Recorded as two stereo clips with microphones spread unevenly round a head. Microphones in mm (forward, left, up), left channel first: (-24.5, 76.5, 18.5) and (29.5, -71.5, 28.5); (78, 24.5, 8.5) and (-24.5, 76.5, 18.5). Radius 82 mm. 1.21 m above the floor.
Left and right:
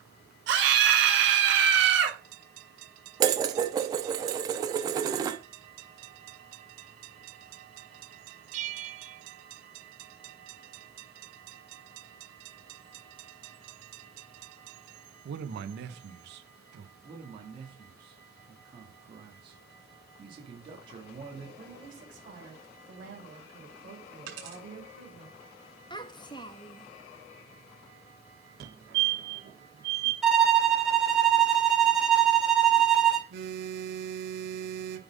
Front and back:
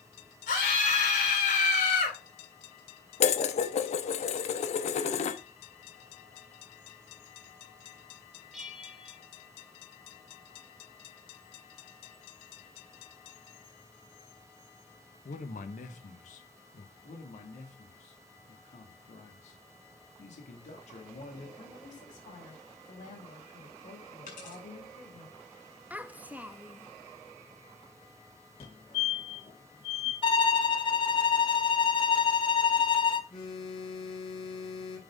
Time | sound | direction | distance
0.5 | a scream | 55° right | 5 m
3.2 | dishes clattering | 5° right | 0.9 m
8.5 | a bell | 115° right | 1.5 m
15.2 | a man speaking | 50° right | 1.3 m
17.0 | a man speaking | 10° right | 2 m
21.6 | a woman speaking | 30° right | 6 m
24.3 | a dropped coin | 65° right | 5 m
25.9 | a child speaking | 120° left | 0.5 m
28.6 | a fire alarm | 65° right | 3 m
30.2 | a violin | 20° left | 1.4 m
33.3 | a phone buzzing | 95° right | 1.5 m